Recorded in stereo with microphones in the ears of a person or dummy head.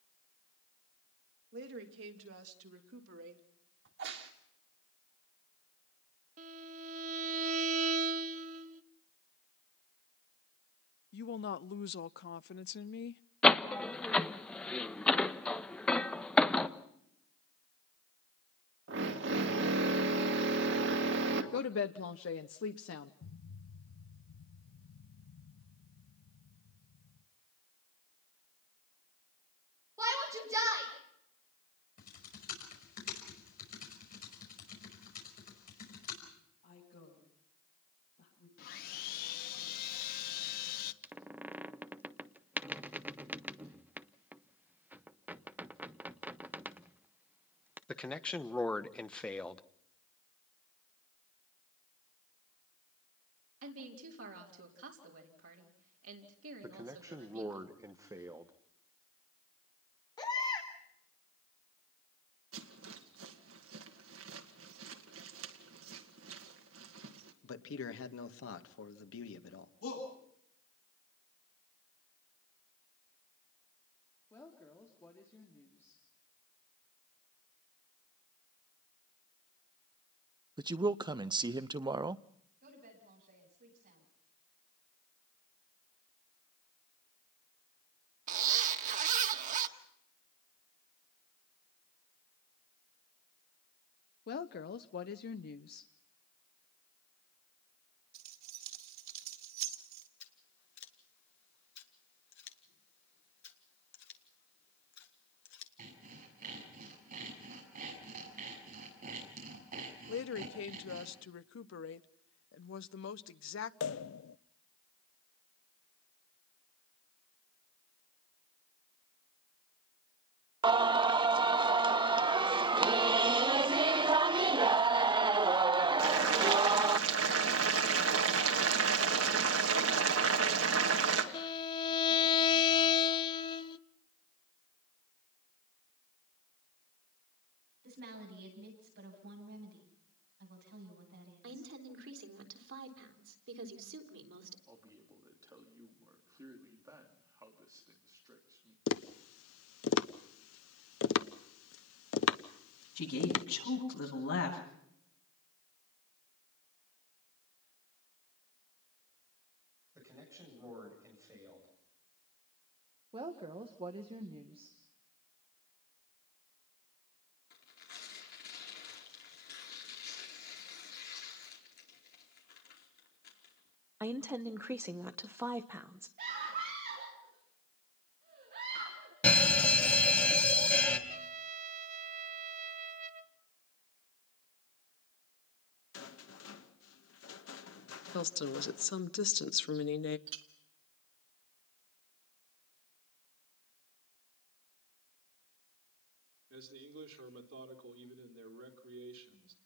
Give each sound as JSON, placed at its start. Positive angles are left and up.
{"t": 1.5, "sound": "a woman speaking", "side_deg": -55, "distance_m": 3.0}
{"t": 3.9, "sound": "a crack", "side_deg": -65, "distance_m": 3.0}
{"t": 6.4, "sound": "a violin", "side_deg": -45, "distance_m": 1.0}
{"t": 11.1, "sound": "a woman speaking", "side_deg": 55, "distance_m": 0.5}
{"t": 13.4, "sound": "a door slam", "side_deg": 5, "distance_m": 1.0}
{"t": 18.9, "sound": "a drill", "side_deg": -70, "distance_m": 2.5}
{"t": 21.5, "sound": "a woman speaking", "side_deg": 80, "distance_m": 1.0}
{"t": 23.2, "sound": "an explosion", "side_deg": 60, "distance_m": 0.7}
{"t": 30.0, "sound": "a shout", "side_deg": -15, "distance_m": 8.5}
{"t": 32.0, "sound": "typing on a keyboard", "side_deg": 50, "distance_m": 5.5}
{"t": 36.6, "sound": "a woman speaking", "side_deg": 60, "distance_m": 9.0}
{"t": 38.6, "sound": "sawing", "side_deg": 55, "distance_m": 1.3}
{"t": 41.0, "sound": "a squeak", "side_deg": -10, "distance_m": 0.7}
{"t": 47.9, "sound": "a man speaking", "side_deg": 10, "distance_m": 1.0}
{"t": 53.6, "sound": "a woman speaking", "side_deg": -85, "distance_m": 4.0}
{"t": 56.6, "sound": "a man speaking", "side_deg": -15, "distance_m": 1.3}
{"t": 60.2, "sound": "a baby crying", "side_deg": 25, "distance_m": 4.0}
{"t": 62.5, "sound": "a rattle", "side_deg": -80, "distance_m": 2.0}
{"t": 67.4, "sound": "a man speaking", "side_deg": 80, "distance_m": 1.9}
{"t": 69.8, "sound": "a shout", "side_deg": 85, "distance_m": 8.5}
{"t": 74.3, "sound": "a woman speaking", "side_deg": 15, "distance_m": 3.0}
{"t": 80.6, "sound": "a man speaking", "side_deg": -20, "distance_m": 0.6}
{"t": 82.6, "sound": "a woman speaking", "side_deg": -50, "distance_m": 9.5}
{"t": 88.3, "sound": "a zipper", "side_deg": -45, "distance_m": 1.7}
{"t": 94.3, "sound": "a woman speaking", "side_deg": 55, "distance_m": 0.8}
{"t": 98.1, "sound": "keys jangling", "side_deg": -55, "distance_m": 2.5}
{"t": 100.2, "sound": "scissors", "side_deg": 70, "distance_m": 1.8}
{"t": 105.8, "sound": "sawing", "side_deg": -50, "distance_m": 6.5}
{"t": 110.1, "sound": "a woman speaking", "side_deg": 75, "distance_m": 1.0}
{"t": 113.8, "sound": "a pop", "side_deg": 75, "distance_m": 0.6}
{"t": 120.6, "sound": "singing", "side_deg": -20, "distance_m": 0.6}
{"t": 126.0, "sound": "boiling", "side_deg": -85, "distance_m": 2.5}
{"t": 131.3, "sound": "a violin", "side_deg": 25, "distance_m": 0.7}
{"t": 137.8, "sound": "a woman speaking", "side_deg": -60, "distance_m": 9.5}
{"t": 141.4, "sound": "a woman speaking", "side_deg": -75, "distance_m": 3.5}
{"t": 144.7, "sound": "a man speaking", "side_deg": -20, "distance_m": 3.5}
{"t": 148.9, "sound": "tapping", "side_deg": 80, "distance_m": 1.0}
{"t": 152.9, "sound": "a woman speaking", "side_deg": 80, "distance_m": 8.5}
{"t": 159.9, "sound": "a man speaking", "side_deg": -15, "distance_m": 8.0}
{"t": 163.1, "sound": "a woman speaking", "side_deg": -25, "distance_m": 1.7}
{"t": 167.5, "sound": "tearing paper", "side_deg": 55, "distance_m": 4.5}
{"t": 174.0, "sound": "a woman speaking", "side_deg": -10, "distance_m": 1.3}
{"t": 176.2, "sound": "a scream", "side_deg": -45, "distance_m": 4.0}
{"t": 179.2, "sound": "a fire alarm", "side_deg": 10, "distance_m": 2.0}
{"t": 181.1, "sound": "a trumpet", "side_deg": -40, "distance_m": 1.1}
{"t": 185.9, "sound": "a rattle", "side_deg": 85, "distance_m": 2.0}
{"t": 188.1, "sound": "a woman speaking", "side_deg": 70, "distance_m": 1.1}
{"t": 190.3, "sound": "a clink", "side_deg": -70, "distance_m": 2.0}
{"t": 196.5, "sound": "a man speaking", "side_deg": -80, "distance_m": 4.0}